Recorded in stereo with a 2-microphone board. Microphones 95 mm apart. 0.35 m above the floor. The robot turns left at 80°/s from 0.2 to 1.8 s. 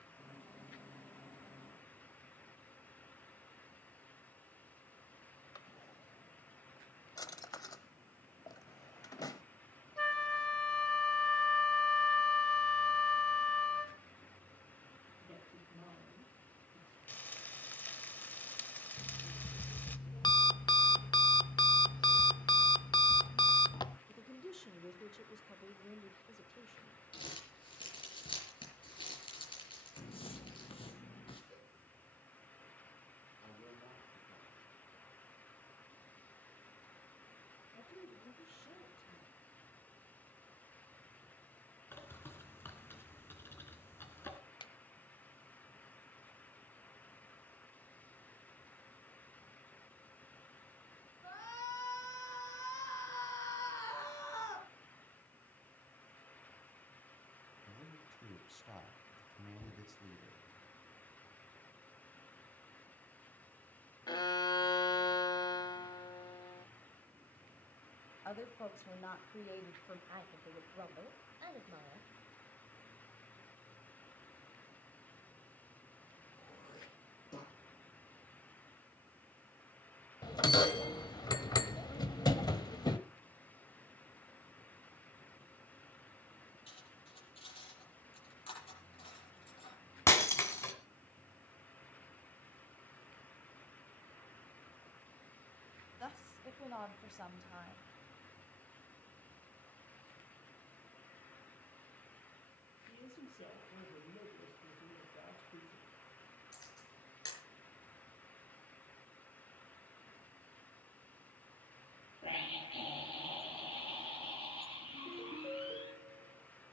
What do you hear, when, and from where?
5.5 s a drawer: 40° left (ahead or behind), 0.9 m
10.0 s a flute: 10° left (ahead or behind), 0.9 m
15.2 s a woman speaking: 15° right (ahead or behind), 6 m
17.1 s frying: 20° left (ahead or behind), 0.9 m
19.0 s an alarm clock: 50° left (ahead or behind), 0.5 m
24.1 s a woman speaking: 5° left (ahead or behind), 1.0 m
27.1 s crumpling: 60° left (ahead or behind), 6.5 m
30.0 s footsteps: 75° left (ahead or behind), 1.0 m; by 31.4 s 65° left (ahead or behind), 2.5 m
31.5 s a cowbell: 15° left (ahead or behind), 8.5 m
33.4 s a man speaking: 55° left (ahead or behind), 8.5 m
37.7 s a woman speaking: 80° left, 6 m
41.9 s a bird: 25° left (ahead or behind), 2 m
44.6 s a finger snap: 55° left (ahead or behind), 1.5 m
51.2 s a shout: 35° left (ahead or behind), 6 m
57.7 s a man speaking: centre (ahead or behind), 2.5 m
59.6 s a cupboard door: 35° left (ahead or behind), 7 m
64.1 s a violin: 50° left (ahead or behind), 0.6 m
68.2 s a woman speaking: 25° left (ahead or behind), 1.6 m
70.1 s a woman speaking: 45° right (ahead or behind), 1.5 m
76.4 s throat clearing: 50° left (ahead or behind), 9 m
80.2 s a bell: 50° left (ahead or behind), 1.4 m
86.7 s cutlery clinking: 80° left, 7 m
90.1 s breaking glass: 30° left (ahead or behind), 2 m
96.0 s a woman speaking: 10° right (ahead or behind), 1.7 m
102.9 s a man speaking: 75° left (ahead or behind), 5.5 m
106.5 s a camera shutter: 45° left (ahead or behind), 7 m
112.2 s a scream: 80° left, 7.5 m
114.9 s a ringtone: 45° left (ahead or behind), 4.5 m